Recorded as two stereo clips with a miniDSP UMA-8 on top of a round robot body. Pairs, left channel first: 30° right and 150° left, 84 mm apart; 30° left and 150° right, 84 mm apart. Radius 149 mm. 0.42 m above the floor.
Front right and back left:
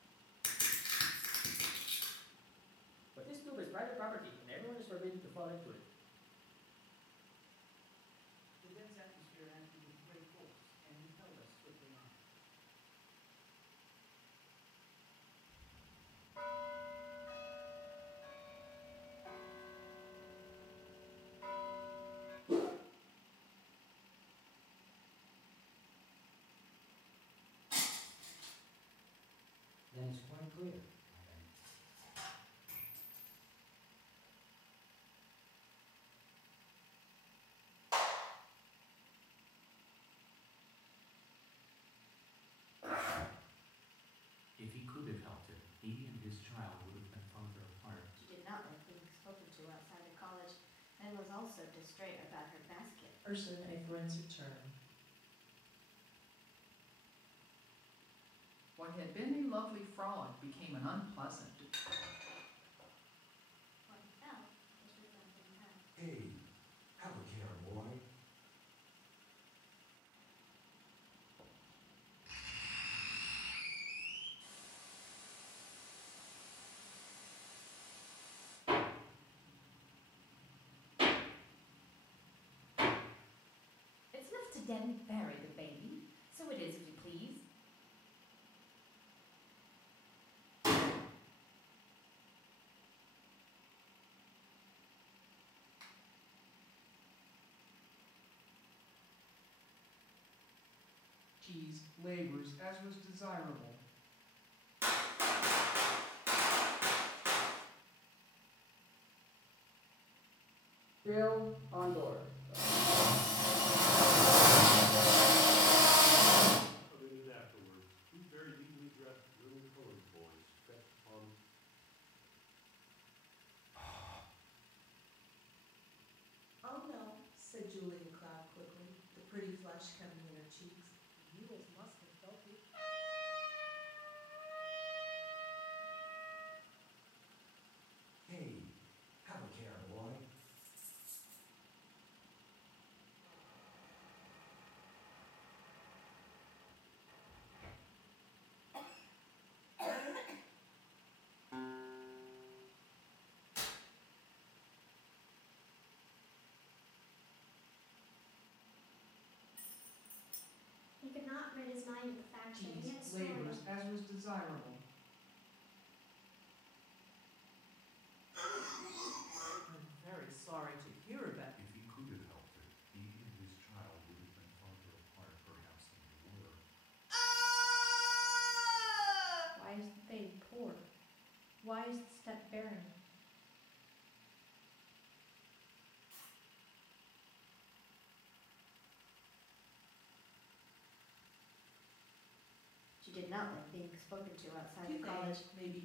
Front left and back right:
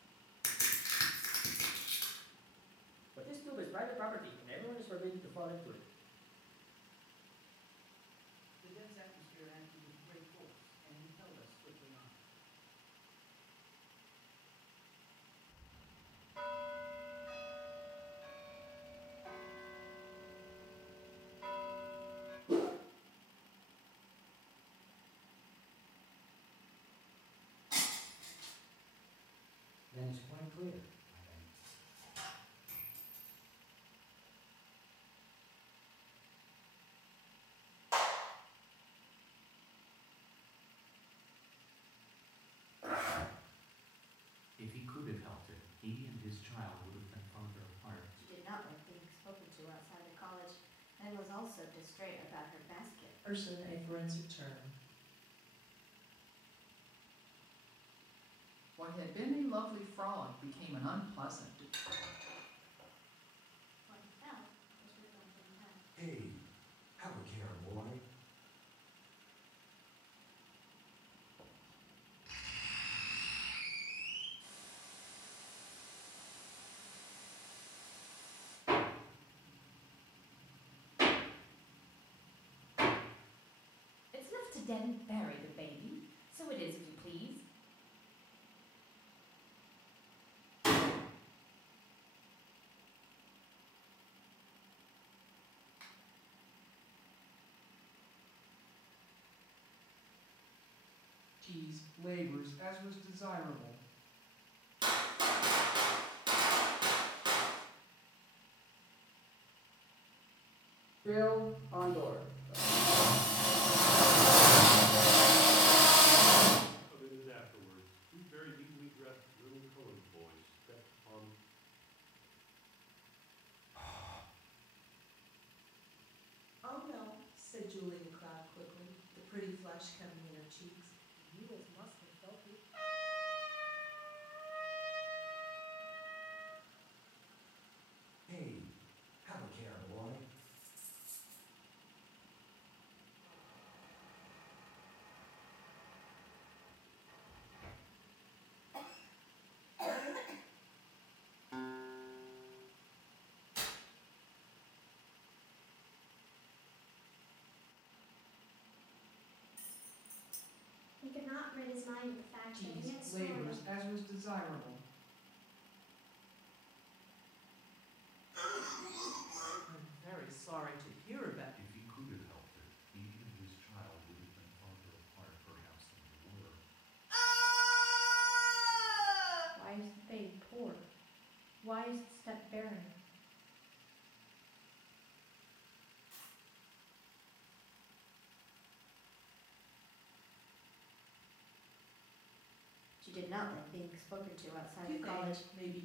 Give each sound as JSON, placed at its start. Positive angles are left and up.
{"t": 0.4, "sound": "a crack", "azimuth_deg": -20, "distance_m": 1.0}
{"t": 3.2, "sound": "a man speaking", "azimuth_deg": 175, "distance_m": 1.1}
{"t": 8.6, "sound": "a man speaking", "azimuth_deg": 170, "distance_m": 1.4}
{"t": 15.5, "sound": "a bell", "azimuth_deg": -70, "distance_m": 0.7}
{"t": 22.5, "sound": "a whoosh", "azimuth_deg": 170, "distance_m": 0.7}
{"t": 27.7, "sound": "breaking glass", "azimuth_deg": 170, "distance_m": 1.6}
{"t": 29.9, "sound": "a man speaking", "azimuth_deg": 170, "distance_m": 1.8}
{"t": 31.5, "sound": "a dropped coin", "azimuth_deg": -135, "distance_m": 1.1}
{"t": 37.9, "sound": "a clap", "azimuth_deg": 165, "distance_m": 1.7}
{"t": 42.8, "sound": "a zipper", "azimuth_deg": 180, "distance_m": 1.4}
{"t": 44.6, "sound": "a man speaking", "azimuth_deg": 165, "distance_m": 0.9}
{"t": 48.2, "sound": "a woman speaking", "azimuth_deg": 30, "distance_m": 1.1}
{"t": 53.2, "sound": "a woman speaking", "azimuth_deg": 180, "distance_m": 1.8}
{"t": 58.8, "sound": "a woman speaking", "azimuth_deg": -145, "distance_m": 1.0}
{"t": 61.7, "sound": "dishes clattering", "azimuth_deg": -135, "distance_m": 1.1}
{"t": 63.9, "sound": "a woman speaking", "azimuth_deg": -130, "distance_m": 1.3}
{"t": 66.0, "sound": "a man speaking", "azimuth_deg": 125, "distance_m": 1.5}
{"t": 71.4, "sound": "writing", "azimuth_deg": 95, "distance_m": 1.1}
{"t": 74.4, "sound": "a hiss", "azimuth_deg": -115, "distance_m": 0.7}
{"t": 78.7, "sound": "hammering", "azimuth_deg": 160, "distance_m": 1.1}
{"t": 84.1, "sound": "a woman speaking", "azimuth_deg": 0, "distance_m": 1.0}
{"t": 90.6, "sound": "a door slam", "azimuth_deg": 115, "distance_m": 1.3}
{"t": 95.8, "sound": "a finger snap", "azimuth_deg": 150, "distance_m": 1.5}
{"t": 101.4, "sound": "a woman speaking", "azimuth_deg": -135, "distance_m": 1.6}
{"t": 104.8, "sound": "a gunshot", "azimuth_deg": -150, "distance_m": 0.6}
{"t": 111.0, "sound": "a drill", "azimuth_deg": 125, "distance_m": 1.8}
{"t": 116.8, "sound": "a man speaking", "azimuth_deg": -45, "distance_m": 0.9}
{"t": 123.8, "sound": "breathing", "azimuth_deg": 10, "distance_m": 0.5}
{"t": 126.6, "sound": "a woman speaking", "azimuth_deg": 130, "distance_m": 1.3}
{"t": 131.2, "sound": "a woman speaking", "azimuth_deg": -145, "distance_m": 0.8}
{"t": 132.7, "sound": "a trumpet", "azimuth_deg": -55, "distance_m": 0.7}
{"t": 138.3, "sound": "a man speaking", "azimuth_deg": 175, "distance_m": 1.4}
{"t": 140.4, "sound": "a dropped coin", "azimuth_deg": 160, "distance_m": 1.4}
{"t": 143.2, "sound": "a squeak", "azimuth_deg": 175, "distance_m": 1.7}
{"t": 148.7, "sound": "a cough", "azimuth_deg": 15, "distance_m": 1.2}
{"t": 151.5, "sound": "a guitar", "azimuth_deg": 115, "distance_m": 0.6}
{"t": 153.6, "sound": "tearing paper", "azimuth_deg": -90, "distance_m": 1.4}
{"t": 159.6, "sound": "keys jangling", "azimuth_deg": 20, "distance_m": 0.7}
{"t": 161.0, "sound": "a woman speaking", "azimuth_deg": -110, "distance_m": 1.5}
{"t": 162.5, "sound": "a woman speaking", "azimuth_deg": -175, "distance_m": 1.3}
{"t": 168.3, "sound": "a cough", "azimuth_deg": 175, "distance_m": 1.8}
{"t": 169.7, "sound": "a woman speaking", "azimuth_deg": 110, "distance_m": 0.8}
{"t": 171.6, "sound": "a man speaking", "azimuth_deg": -20, "distance_m": 0.8}
{"t": 177.1, "sound": "a scream", "azimuth_deg": 60, "distance_m": 0.9}
{"t": 179.6, "sound": "a woman speaking", "azimuth_deg": -125, "distance_m": 0.9}
{"t": 186.1, "sound": "a dropped coin", "azimuth_deg": 120, "distance_m": 1.1}
{"t": 193.0, "sound": "a woman speaking", "azimuth_deg": -80, "distance_m": 1.0}
{"t": 194.8, "sound": "a woman speaking", "azimuth_deg": -110, "distance_m": 1.0}